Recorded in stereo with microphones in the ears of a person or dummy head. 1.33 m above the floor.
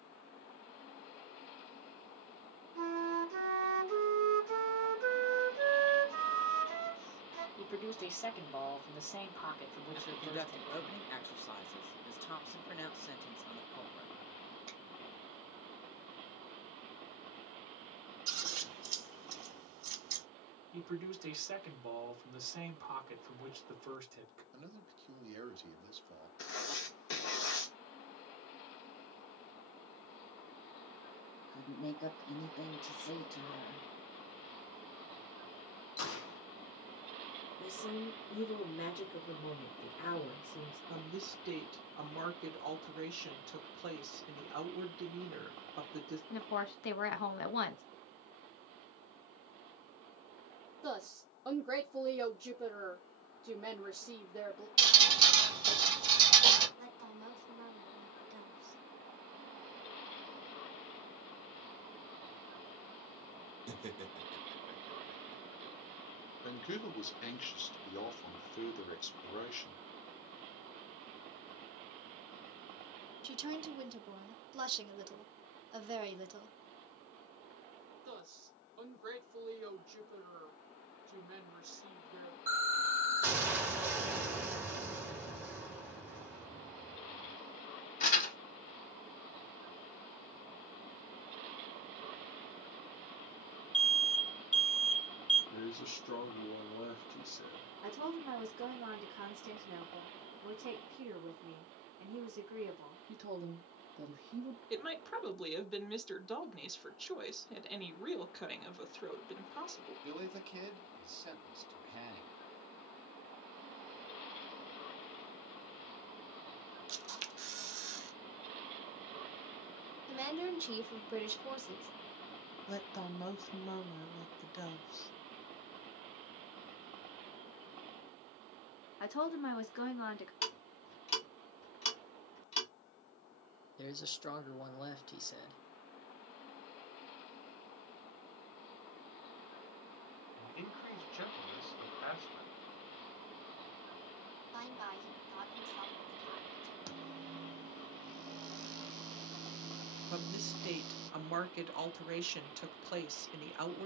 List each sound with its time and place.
2.8 s a flute: 65° right (ahead or behind), 0.5 m
7.6 s a man speaking: 10° left (ahead or behind), 1.1 m
9.9 s a woman speaking: 15° left (ahead or behind), 0.6 m
14.7 s a finger snap: 75° right (ahead or behind), 2 m
18.3 s scissors: 70° right (ahead or behind), 2 m
20.7 s a man speaking: 80° right, 1.7 m
24.5 s a man speaking: 35° right (ahead or behind), 0.9 m
26.4 s writing: 75° left (ahead or behind), 0.7 m
31.5 s a woman speaking: 55° left (ahead or behind), 0.7 m
36.0 s a gunshot: 85° left, 0.6 m
37.6 s a woman speaking: 40° left (ahead or behind), 0.6 m
40.9 s a woman speaking: 65° right (ahead or behind), 0.8 m
46.3 s a woman speaking: 65° left (ahead or behind), 0.6 m
50.8 s a woman speaking: 20° right (ahead or behind), 0.6 m
54.8 s dripping: 30° right (ahead or behind), 1.4 m
56.8 s a woman speaking: 70° right (ahead or behind), 1.8 m
63.7 s laughter: 40° right (ahead or behind), 1.1 m
66.4 s a man speaking: 40° left (ahead or behind), 0.8 m
73.2 s a woman speaking: 30° right (ahead or behind), 0.6 m
78.0 s a woman speaking: 70° right (ahead or behind), 1.1 m
82.5 s an explosion: 15° right (ahead or behind), 1.5 m
88.0 s crumpling: 50° left (ahead or behind), 1.8 m
93.7 s an alarm: centre (ahead or behind), 1.1 m
95.5 s a man speaking: 75° left (ahead or behind), 0.7 m
97.8 s a woman speaking: 75° right (ahead or behind), 1.1 m
103.1 s a woman speaking: 60° right (ahead or behind), 0.6 m
104.7 s a woman speaking: centre (ahead or behind), 0.7 m
110.0 s a man speaking: 35° right (ahead or behind), 1.3 m
116.9 s a camera shutter: 45° right (ahead or behind), 0.5 m
120.1 s a woman speaking: 15° right (ahead or behind), 0.8 m
122.7 s a woman speaking: 20° left (ahead or behind), 0.6 m
129.0 s a woman speaking: 70° left (ahead or behind), 0.6 m
130.4 s ticking: 40° left (ahead or behind), 1.7 m
133.8 s a man speaking: 25° left (ahead or behind), 0.5 m
140.4 s a man speaking: 80° left, 1.2 m
144.5 s a woman speaking: 75° right (ahead or behind), 2 m
146.9 s a microwave: 30° right (ahead or behind), 0.9 m
150.1 s a woman speaking: 75° right (ahead or behind), 0.6 m